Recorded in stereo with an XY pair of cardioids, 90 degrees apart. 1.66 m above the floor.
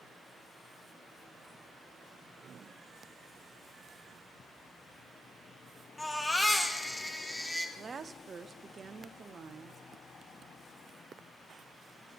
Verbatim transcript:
The last verse began with the lines,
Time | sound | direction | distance
6.0 | a baby crying | 20° left | 1.3 m
7.8 | a woman speaking | 45° right | 0.5 m